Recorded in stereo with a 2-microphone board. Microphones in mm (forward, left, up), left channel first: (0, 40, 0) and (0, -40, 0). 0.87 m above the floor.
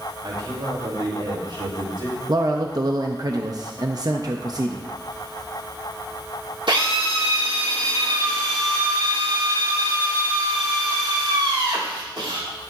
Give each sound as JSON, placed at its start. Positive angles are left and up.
{"t": 0.2, "sound": "a man speaking", "side_deg": -70, "distance_m": 4.5}
{"t": 2.3, "sound": "a man speaking", "side_deg": -50, "distance_m": 0.9}
{"t": 6.7, "sound": "a drill", "side_deg": -70, "distance_m": 2.5}